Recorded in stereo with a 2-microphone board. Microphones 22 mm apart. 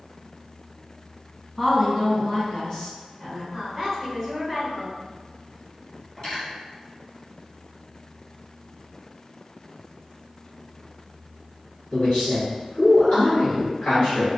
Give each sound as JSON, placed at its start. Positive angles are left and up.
{"t": 1.6, "sound": "a woman speaking", "side_deg": -5, "distance_m": 1.2}
{"t": 3.5, "sound": "a woman speaking", "side_deg": 20, "distance_m": 1.8}
{"t": 6.2, "sound": "cutlery clinking", "side_deg": 30, "distance_m": 1.7}
{"t": 11.9, "sound": "a man speaking", "side_deg": 50, "distance_m": 1.5}